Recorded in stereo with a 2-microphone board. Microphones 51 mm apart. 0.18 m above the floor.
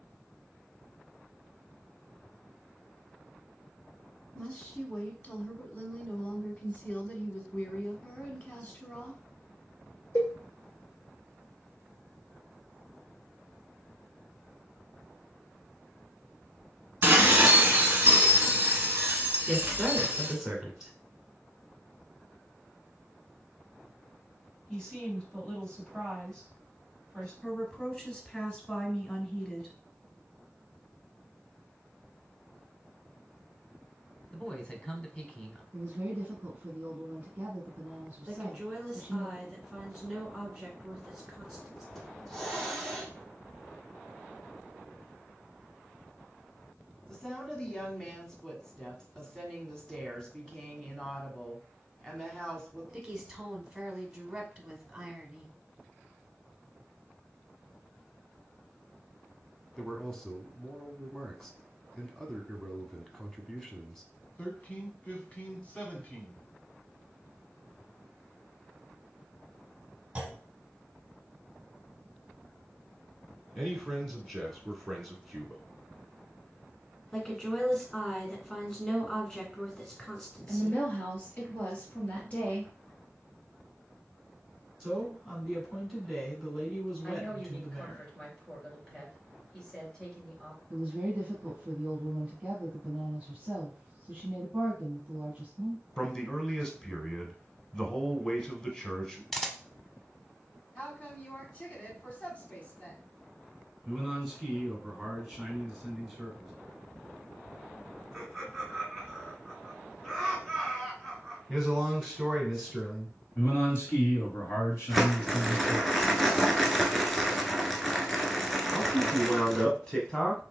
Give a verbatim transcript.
Must she wait till Herbert Linley no longer concealed that he was weary of her and cast her off? Yes, sir, said the servant. He seemed but little surprised. First, her reproaches passed by me unheeded. The boys had come to Peking. It was very difficult for the old woman to gather the bananas herself. Like a joyless eye that finds no object worth its constant stare. The sound of the young man's footsteps ascending the stairs became inaudible, and the house was... Vicky's tone fairly dripped with irony. There were also moral remarks and other irrelevant contributions. thirteen, fifteen, seventeen. Any friends of Jeff's were friends of Cuba. Like a joyless eye that finds no object worth its constancy. In the mill house it was from that day. So, on the appointed day, the lady was wed to the baron. I know you need comfort, my poor little pet, he said, taking the off. It was very difficult for the old woman to gather the bananas herself, so she made a bargain with the largest one. From the earliest period, the whole weight of the church... How come you aren't ticketed for subspace then? We went on ski over hard, shiny descending circles. Here's a long story, Miss Sterling. We went on ski over hard, shiny descending circles. I'll keep you wound up, TikTok.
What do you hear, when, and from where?
4.3 s a woman speaking: 30° left (ahead or behind), 1.2 m
10.2 s a cowbell: 80° left, 2.0 m
17.0 s dishes clattering: 40° right (ahead or behind), 1.2 m
19.5 s a woman speaking: 10° right (ahead or behind), 1.8 m
24.7 s a woman speaking: 5° left (ahead or behind), 3.5 m
27.4 s a woman speaking: 20° left (ahead or behind), 1.8 m
34.3 s a man speaking: 20° left (ahead or behind), 1.1 m
35.7 s a woman speaking: 30° right (ahead or behind), 1.5 m
38.3 s a woman speaking: 10° right (ahead or behind), 2 m
42.0 s a hiss: centre (ahead or behind), 3 m
47.1 s a woman speaking: 10° left (ahead or behind), 1.5 m
52.9 s a woman speaking: 10° right (ahead or behind), 1.2 m
59.8 s a man speaking: 5° left (ahead or behind), 1.0 m
64.4 s a man speaking: 30° left (ahead or behind), 1.9 m
70.2 s a clunk: 20° right (ahead or behind), 1.2 m
73.5 s a man speaking: 5° right (ahead or behind), 1.6 m
77.1 s a woman speaking: 10° left (ahead or behind), 1.9 m
80.5 s a woman speaking: 30° left (ahead or behind), 2.5 m
84.8 s a man speaking: centre (ahead or behind), 1.8 m
87.0 s a woman speaking: 15° left (ahead or behind), 3 m
90.7 s a woman speaking: 25° right (ahead or behind), 1.5 m
96.0 s a man speaking: 15° left (ahead or behind), 1.2 m
99.3 s a camera shutter: 5° left (ahead or behind), 0.8 m
100.8 s a woman speaking: 25° left (ahead or behind), 1.7 m
103.8 s a man speaking: 5° right (ahead or behind), 2 m
108.1 s laughter: centre (ahead or behind), 1.9 m
111.5 s a man speaking: centre (ahead or behind), 1.7 m
113.3 s a man speaking: 60° left (ahead or behind), 2.5 m
114.9 s crumpling: centre (ahead or behind), 0.9 m
118.7 s a man speaking: 15° left (ahead or behind), 1.4 m